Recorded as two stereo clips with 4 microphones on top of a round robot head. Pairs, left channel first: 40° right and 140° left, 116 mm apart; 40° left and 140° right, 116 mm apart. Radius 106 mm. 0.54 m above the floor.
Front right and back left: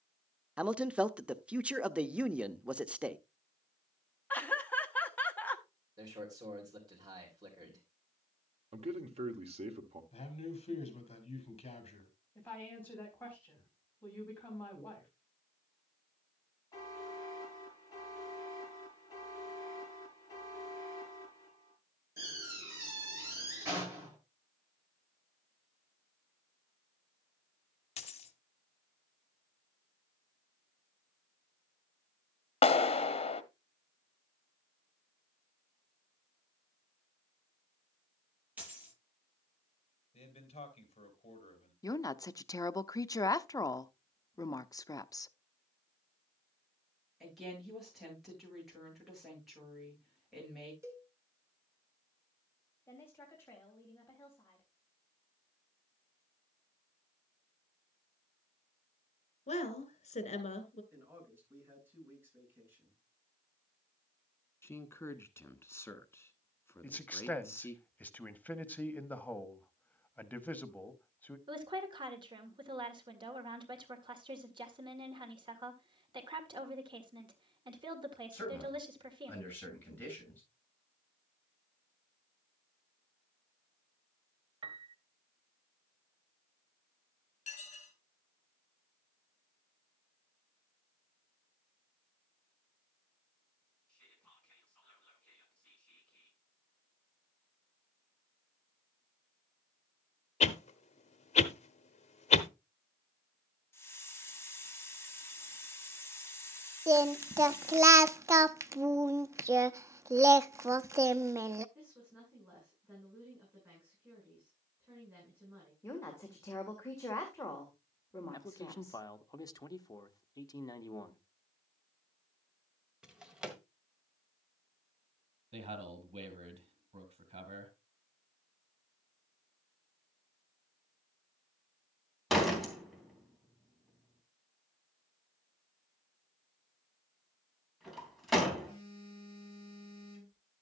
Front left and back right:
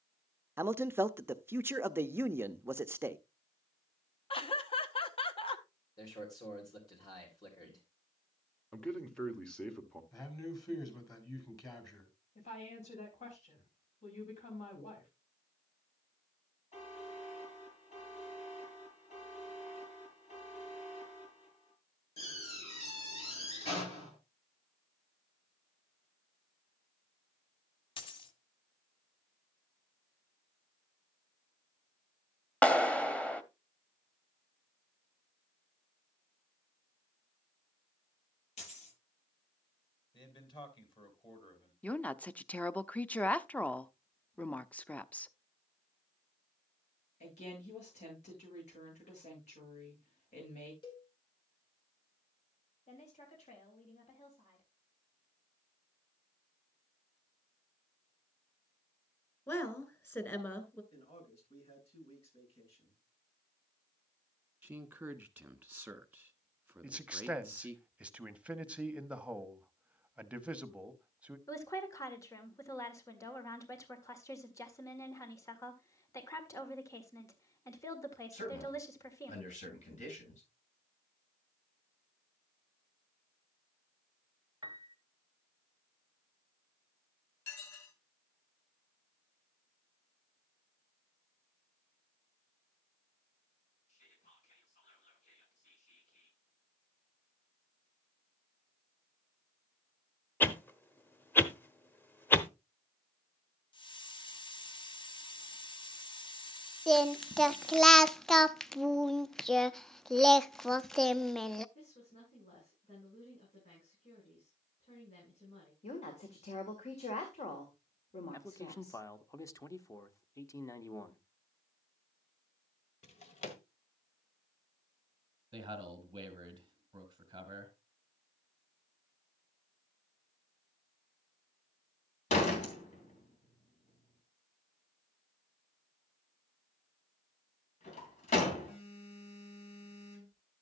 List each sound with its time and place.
0.6 s a man speaking: 155° right, 0.7 m
4.3 s laughter: 35° left, 1.4 m
6.0 s a man speaking: 90° left, 3 m
8.7 s a man speaking: 120° left, 1.5 m
10.1 s a man speaking: 15° right, 3 m
12.3 s a woman speaking: 35° left, 4.5 m
16.7 s a buzzer: 20° left, 6.5 m
22.2 s a door slam: 75° left, 9 m
28.0 s a dropped coin: 10° right, 1.1 m
32.6 s a clap: 40° right, 1.1 m
38.6 s a dropped coin: 65° left, 7.5 m
40.1 s a man speaking: 10° right, 3.5 m
41.8 s a woman speaking: 30° right, 0.6 m
47.2 s a woman speaking: 50° left, 9.5 m
50.8 s a cowbell: 80° left, 3 m
52.9 s a woman speaking: 30° left, 3.5 m
59.5 s a woman speaking: 30° right, 2.5 m
60.9 s a man speaking: 70° left, 7.5 m
64.6 s a man speaking: 80° right, 1.3 m
66.8 s a man speaking: 85° right, 1.2 m
71.5 s a woman speaking: 100° left, 1.9 m
78.3 s a man speaking: 35° left, 9 m
84.6 s a piano: 170° left, 1.4 m
87.5 s dishes clattering: 25° right, 3 m
93.9 s whispering: 40° left, 7 m
100.4 s a whoosh: 35° right, 0.9 m
103.7 s a hiss: 25° left, 1.4 m
106.9 s singing: 120° left, 0.6 m
111.8 s a woman speaking: 65° left, 7 m
115.8 s a woman speaking: 25° left, 2 m
118.3 s a man speaking: 5° right, 1.1 m
123.0 s a drawer: 60° left, 1.7 m
125.5 s a man speaking: 165° left, 2.5 m
132.3 s a door slam: 50° left, 3.5 m
138.6 s a phone buzzing: 15° left, 6.5 m